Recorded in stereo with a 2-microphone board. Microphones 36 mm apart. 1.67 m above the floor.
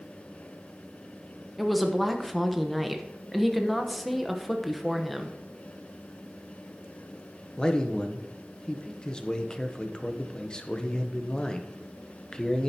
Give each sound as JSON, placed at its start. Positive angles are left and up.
{"t": 1.6, "sound": "a woman speaking", "side_deg": 0, "distance_m": 1.1}
{"t": 7.6, "sound": "a man speaking", "side_deg": 25, "distance_m": 0.9}